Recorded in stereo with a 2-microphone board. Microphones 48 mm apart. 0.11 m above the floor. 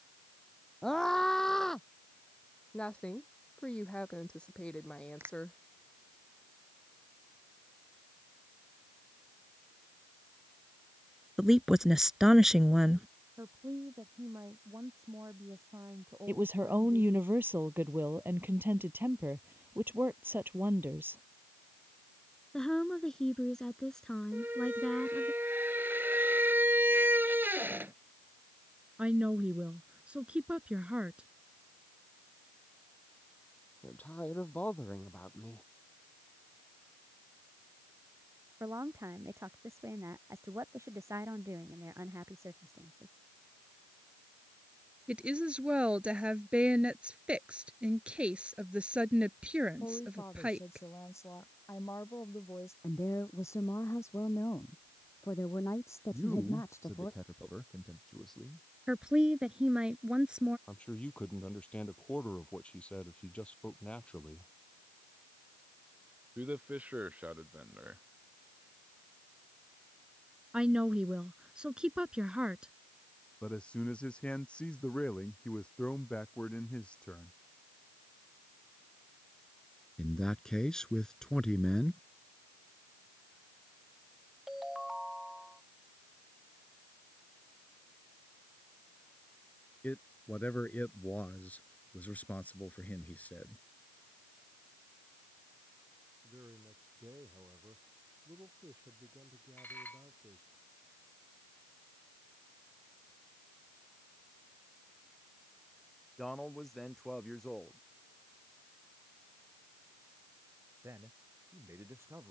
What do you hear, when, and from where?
0.8 s a scream: 10° left (ahead or behind)
2.7 s a woman speaking: 20° left (ahead or behind)
5.2 s a finger snap: 55° right (ahead or behind)
11.4 s a woman speaking: 10° right (ahead or behind)
13.4 s a woman speaking: 80° right
16.3 s a woman speaking: 45° right (ahead or behind)
22.5 s a woman speaking: 15° left (ahead or behind)
24.3 s a squeak: 45° right (ahead or behind)
29.0 s a woman speaking: 25° right (ahead or behind)
33.8 s a man speaking: 30° left (ahead or behind)
38.6 s a woman speaking: 75° right (ahead or behind)
45.1 s a woman speaking: 25° right (ahead or behind)
49.8 s a woman speaking: 75° left (ahead or behind)
52.8 s a woman speaking: 75° left (ahead or behind)
56.1 s a man speaking: 5° left (ahead or behind)
58.9 s a woman speaking: 20° right (ahead or behind)
60.7 s a man speaking: 25° left (ahead or behind)
66.4 s a man speaking: 30° right (ahead or behind)
70.5 s a woman speaking: 20° right (ahead or behind)
73.4 s a man speaking: 25° left (ahead or behind)
80.0 s a man speaking: 15° left (ahead or behind)
84.5 s a ringtone: 5° right (ahead or behind)
89.8 s a man speaking: 35° left (ahead or behind)
96.2 s a man speaking: 75° right (ahead or behind)
99.6 s dishes clattering: 40° left (ahead or behind)
106.2 s a man speaking: 5° left (ahead or behind)
110.8 s a man speaking: 65° right (ahead or behind)